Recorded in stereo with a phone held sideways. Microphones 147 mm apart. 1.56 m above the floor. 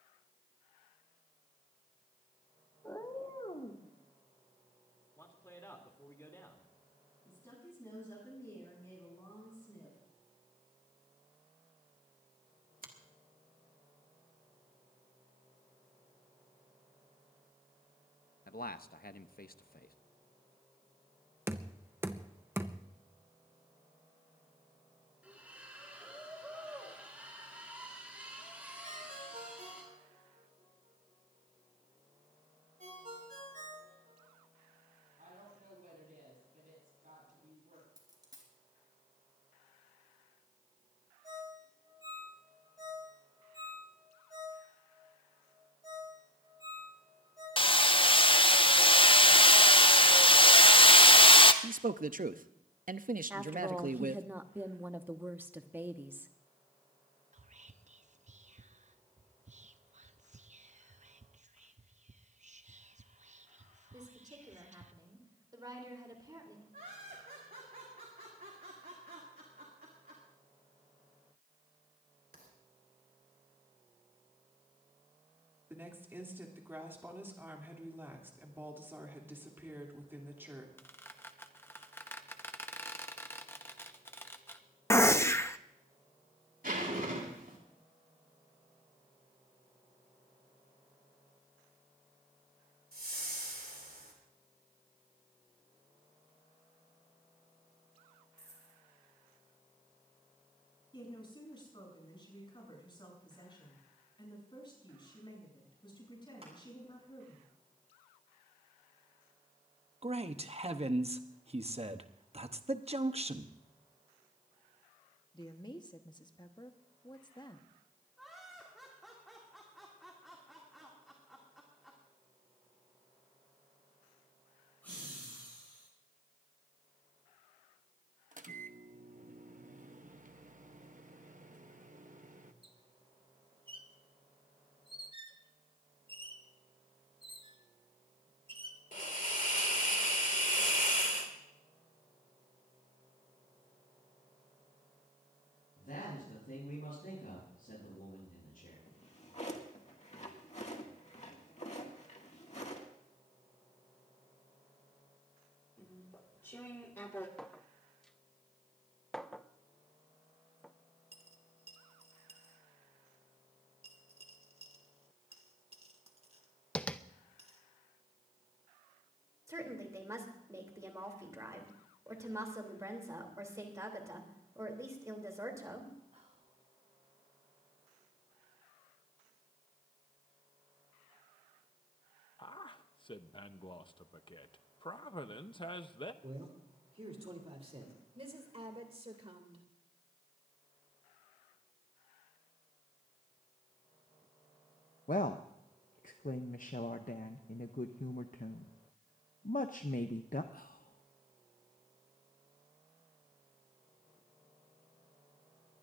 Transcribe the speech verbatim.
Why don't you play it out before we go down? He stuck his nose up in the air and gave a long sniff. At last, I had him face to face. Spoke the truth, and finished After dramatically all, he with... After all, he had not been one of the worst of babies. This particular happening, the writer had apparently... The next instant, the grasp on his arm had relaxed, and Balthazar had disappeared within the church. He had no sooner spoken than she recovered her self-possession, and the first use she made of it was to pretend that she had not heard him. Great heavens, he said. That's the junction. Dear me, said Missus Pepper. What's that? That is the thing we must think of, said the woman in the chair. Chewing apple. Certainly they must make the Amalfi Drive, or Tommaso Lubrenza, or Saint Agata, or at least Il Deserto. Ah, said Pangloss to Paquette. Providence has that. Well, here's twenty-five cents. Missus Abbott succumbed. Well, exclaimed Michel Ardan in a good-humored tone, much may be done.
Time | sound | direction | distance
2.8 | a cat meowing | 15° left (ahead or behind) | 1.1 m
5.2 | a man speaking | 20° left (ahead or behind) | 3 m
7.2 | a woman speaking | 15° left (ahead or behind) | 9.5 m
12.8 | a finger snap | 70° right (ahead or behind) | 1.8 m
18.5 | a man speaking | 80° left | 0.7 m
21.5 | knocking | 15° right (ahead or behind) | 0.7 m
25.2 | a splash | 10° right (ahead or behind) | 4 m
28.8 | a ringtone | 60° right (ahead or behind) | 5 m
35.2 | a woman speaking | 65° right (ahead or behind) | 10 m
38.0 | a dropped coin | 25° right (ahead or behind) | 3.5 m
41.2 | a ringtone | 25° right (ahead or behind) | 7 m
47.6 | hammering | 35° left (ahead or behind) | 0.6 m
51.6 | a man speaking | 65° right (ahead or behind) | 0.6 m
53.3 | a woman speaking | 15° right (ahead or behind) | 0.9 m
57.3 | whispering | 55° right (ahead or behind) | 0.6 m
63.9 | a woman speaking | 30° right (ahead or behind) | 3.5 m
66.7 | laughter | 70° right (ahead or behind) | 2.5 m
72.3 | writing | 85° right | 4 m
75.7 | a woman speaking | 15° right (ahead or behind) | 3 m
80.8 | a squeak | 15° left (ahead or behind) | 0.9 m
84.9 | a gunshot | 20° left (ahead or behind) | 0.5 m
86.6 | a zipper | 70° right (ahead or behind) | 4 m
92.9 | a whoosh | 80° right | 3 m
98.4 | a dropped coin | 20° right (ahead or behind) | 4 m
100.9 | a woman speaking | 35° left (ahead or behind) | 8 m
106.4 | crushing | 40° right (ahead or behind) | 8.5 m
110.0 | a man speaking | 45° right (ahead or behind) | 0.9 m
115.3 | a woman speaking | 30° left (ahead or behind) | 1.2 m
118.2 | laughter | centre (ahead or behind) | 2.5 m
124.8 | laughter | 15° left (ahead or behind) | 6.5 m
128.3 | a microwave | 60° right (ahead or behind) | 0.9 m
132.6 | a squeak | 35° right (ahead or behind) | 1.0 m
138.9 | a hiss | 60° left (ahead or behind) | 2 m
145.8 | a man speaking | 75° left (ahead or behind) | 8.5 m
148.9 | a drawer | 50° left (ahead or behind) | 1.9 m
155.8 | chewing | 15° left (ahead or behind) | 1.5 m
157.4 | a clink | 5° left (ahead or behind) | 0.5 m
161.1 | a dropped coin | 40° right (ahead or behind) | 1.4 m
166.8 | tapping | 10° left (ahead or behind) | 0.6 m
169.5 | a woman speaking | 20° right (ahead or behind) | 3 m
176.1 | whispering | 45° right (ahead or behind) | 0.9 m
182.4 | a man speaking | 35° left (ahead or behind) | 0.8 m
186.2 | a man speaking | 40° right (ahead or behind) | 3 m
188.2 | a woman speaking | 40° right (ahead or behind) | 2.5 m
195.1 | a woman speaking | 60° left (ahead or behind) | 0.6 m
200.5 | whispering | 70° left (ahead or behind) | 0.8 m